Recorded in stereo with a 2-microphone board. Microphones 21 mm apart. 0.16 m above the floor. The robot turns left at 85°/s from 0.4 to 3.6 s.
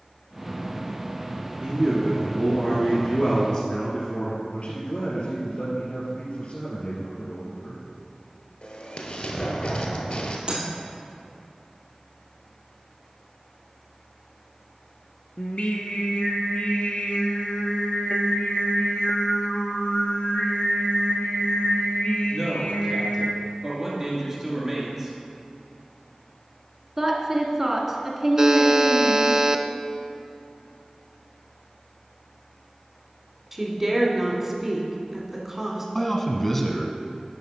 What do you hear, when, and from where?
1.6 s a man speaking: 135° right, 1.6 m; by 4.4 s 55° left, 1.6 m
4.5 s a man speaking: 60° left (ahead or behind), 3 m
8.6 s an explosion: 65° left (ahead or behind), 1.1 m
10.5 s breaking glass: 45° right (ahead or behind), 2.5 m
15.4 s singing: 65° left (ahead or behind), 0.7 m
22.3 s a man speaking: 15° right (ahead or behind), 2 m
27.0 s a woman speaking: 15° right (ahead or behind), 1.4 m
28.4 s a buzzer: 25° right (ahead or behind), 0.5 m
33.5 s a woman speaking: 15° right (ahead or behind), 1.4 m
36.0 s a man speaking: 10° left (ahead or behind), 1.1 m